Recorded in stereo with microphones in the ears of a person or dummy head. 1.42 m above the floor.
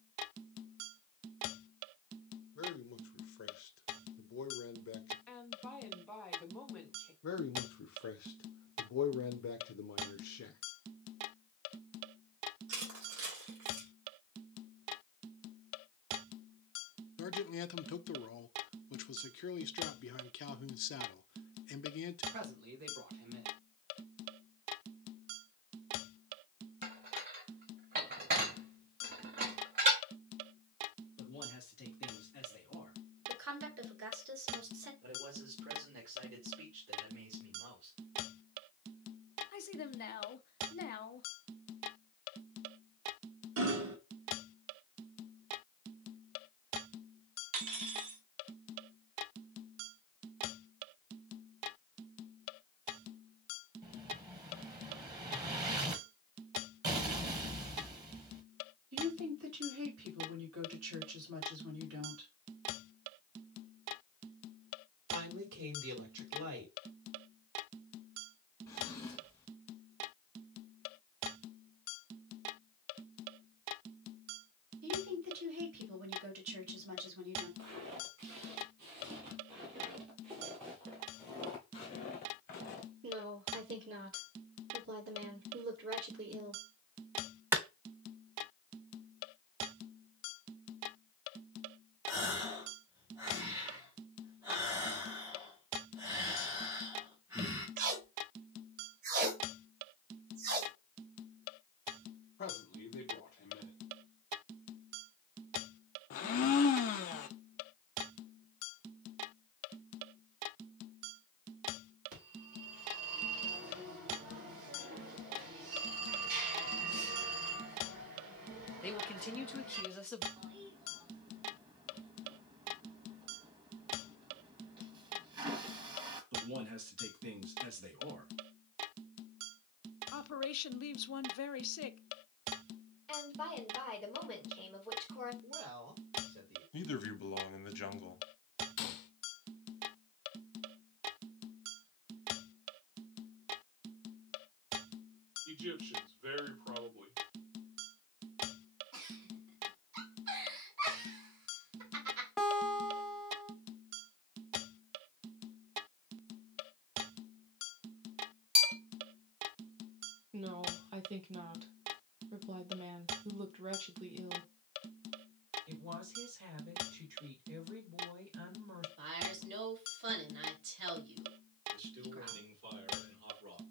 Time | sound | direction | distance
2.5 | a man speaking | 70° left (ahead or behind) | 0.9 m
5.3 | a woman speaking | 5° left (ahead or behind) | 1.7 m
7.2 | a man speaking | 85° left | 0.7 m
12.7 | crushing | 75° right (ahead or behind) | 2.5 m
17.2 | a man speaking | 60° left (ahead or behind) | 0.5 m
22.3 | a man speaking | 50° right (ahead or behind) | 1.2 m
26.8 | dishes clattering | 25° right (ahead or behind) | 0.7 m
31.2 | a man speaking | 45° left (ahead or behind) | 1.7 m
33.3 | a woman speaking | 75° right (ahead or behind) | 3 m
35.0 | a man speaking | 70° right (ahead or behind) | 2.5 m
39.5 | a woman speaking | 50° left (ahead or behind) | 0.8 m
43.6 | hammering | 70° right (ahead or behind) | 1.6 m
47.5 | cutlery clinking | 40° right (ahead or behind) | 0.8 m
53.8 | an explosion | 20° right (ahead or behind) | 0.9 m
58.9 | a woman speaking | 75° right (ahead or behind) | 2.5 m
65.1 | a woman speaking | 85° right | 3.5 m
68.7 | a drawer | 15° left (ahead or behind) | 0.8 m
74.8 | a woman speaking | 85° right | 2.0 m
77.6 | footsteps | 65° right (ahead or behind) | 4 m
83.0 | a woman speaking | 85° right | 3 m
87.5 | a clap | 15° right (ahead or behind) | 0.7 m
92.1 | a gasp | 10° right (ahead or behind) | 1.5 m
97.8 | tape being pulled | 45° right (ahead or behind) | 1.3 m
102.4 | a man speaking | 45° left (ahead or behind) | 1.2 m
106.1 | a blender | 40° left (ahead or behind) | 0.6 m
112.1 | a phone ringing | 80° right | 3 m
118.8 | a man speaking | 10° left (ahead or behind) | 0.8 m
120.4 | a toilet flushing | 25° right (ahead or behind) | 1.0 m
126.3 | a man speaking | 70° right (ahead or behind) | 1.7 m
130.1 | a woman speaking | 85° left | 0.6 m
133.1 | a woman speaking | centre (ahead or behind) | 2.0 m
135.4 | a man speaking | 60° right (ahead or behind) | 2 m
136.7 | a man speaking | 70° left (ahead or behind) | 1.0 m
138.8 | a gunshot | 65° left (ahead or behind) | 0.6 m
145.4 | a man speaking | 85° right | 3 m
148.9 | a giggle | 80° right | 3.5 m
152.4 | a guitar | centre (ahead or behind) | 0.7 m
158.6 | a bell | 30° right (ahead or behind) | 0.8 m
160.3 | a woman speaking | 35° right (ahead or behind) | 0.9 m
165.7 | a woman speaking | 75° right (ahead or behind) | 2.5 m
169.0 | a woman speaking | 65° right (ahead or behind) | 3 m
171.7 | a man speaking | 75° right (ahead or behind) | 3 m